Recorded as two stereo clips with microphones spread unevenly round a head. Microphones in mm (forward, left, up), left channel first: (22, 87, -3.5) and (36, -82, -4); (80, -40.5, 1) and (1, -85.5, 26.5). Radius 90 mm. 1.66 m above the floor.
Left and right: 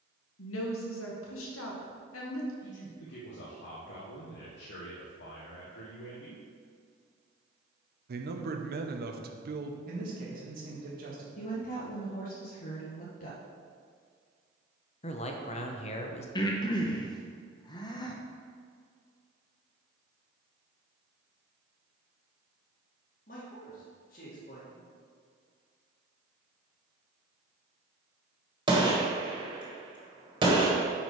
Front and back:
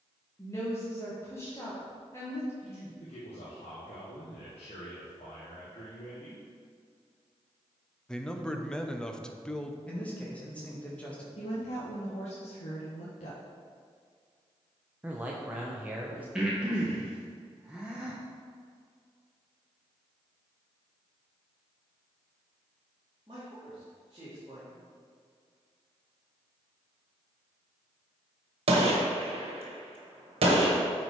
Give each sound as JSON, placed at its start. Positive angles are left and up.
{"t": 0.4, "sound": "a woman speaking", "azimuth_deg": 105, "distance_m": 1.6}
{"t": 2.6, "sound": "a man speaking", "azimuth_deg": 75, "distance_m": 1.5}
{"t": 8.1, "sound": "a man speaking", "azimuth_deg": -55, "distance_m": 1.0}
{"t": 9.9, "sound": "a man speaking", "azimuth_deg": -50, "distance_m": 1.7}
{"t": 11.4, "sound": "a woman speaking", "azimuth_deg": 55, "distance_m": 1.3}
{"t": 15.0, "sound": "a man speaking", "azimuth_deg": 145, "distance_m": 0.8}
{"t": 16.4, "sound": "breathing", "azimuth_deg": 150, "distance_m": 0.8}
{"t": 23.3, "sound": "a man speaking", "azimuth_deg": 145, "distance_m": 2.5}
{"t": 28.7, "sound": "a gunshot", "azimuth_deg": -150, "distance_m": 1.6}